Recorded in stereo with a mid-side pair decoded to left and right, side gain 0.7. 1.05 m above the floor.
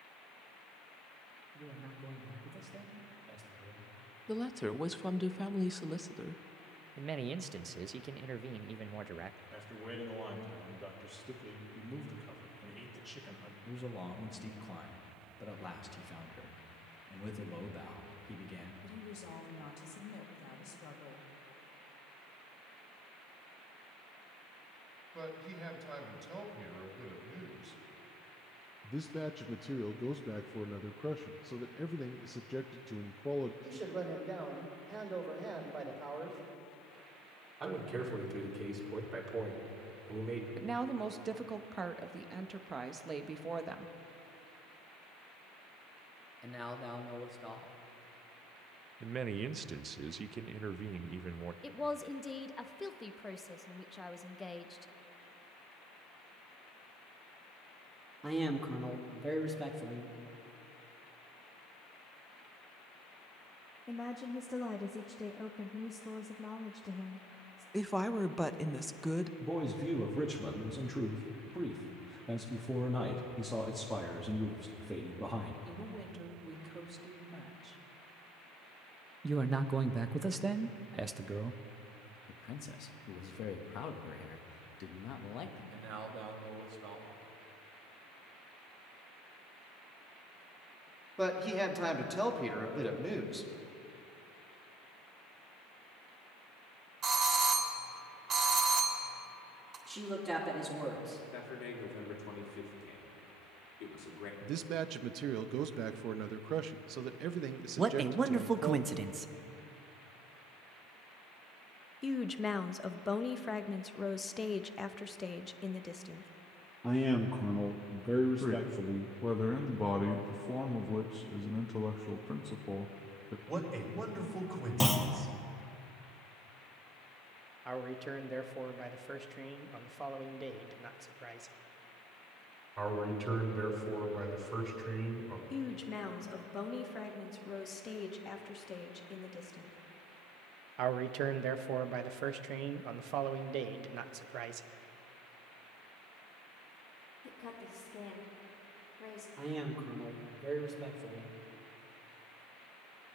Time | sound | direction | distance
1.5 | a man speaking | 25° right | 3 m
4.3 | a woman speaking | straight ahead | 0.6 m
7.0 | a man speaking | 35° right | 0.6 m
9.5 | a man speaking | 10° right | 2.0 m
13.7 | a man speaking | 15° left | 1.6 m
18.8 | a woman speaking | 65° left | 2.0 m
25.1 | a man speaking | 25° right | 4 m
28.8 | a man speaking | 5° left | 0.5 m
33.6 | a man speaking | 30° right | 3.5 m
37.6 | a man speaking | 35° right | 3 m
40.6 | a woman speaking | 25° right | 0.9 m
46.4 | a man speaking | 5° left | 1.5 m
49.0 | a man speaking | 35° right | 0.6 m
51.6 | a woman speaking | 10° left | 0.8 m
58.2 | a man speaking | 5° right | 1.3 m
63.9 | a woman speaking | 15° left | 0.8 m
67.7 | a woman speaking | straight ahead | 0.6 m
69.4 | a man speaking | 5° right | 1.5 m
75.6 | a woman speaking | 30° right | 1.9 m
79.2 | a man speaking | 20° right | 0.6 m
82.3 | a man speaking | 55° left | 1.2 m
85.7 | a man speaking | 65° right | 1.8 m
91.2 | a man speaking | 5° right | 1.6 m
97.0 | a doorbell | 45° right | 3.5 m
99.9 | a woman speaking | 20° right | 2.5 m
101.3 | a man speaking | 65° left | 2.5 m
104.4 | a man speaking | 55° right | 0.7 m
107.8 | a man speaking | 30° right | 0.8 m
112.0 | a woman speaking | 20° left | 0.8 m
116.8 | a man speaking | straight ahead | 0.9 m
118.4 | a man speaking | 15° left | 1.0 m
123.5 | a man speaking | 25° right | 3.5 m
124.8 | a clunk | 5° left | 1.3 m
127.7 | a man speaking | 15° right | 1.0 m
132.8 | a man speaking | 30° right | 4 m
135.5 | a woman speaking | 35° left | 1.7 m
140.8 | a man speaking | 60° right | 0.7 m
147.2 | a woman speaking | 65° left | 2.5 m
149.4 | a man speaking | 35° right | 3 m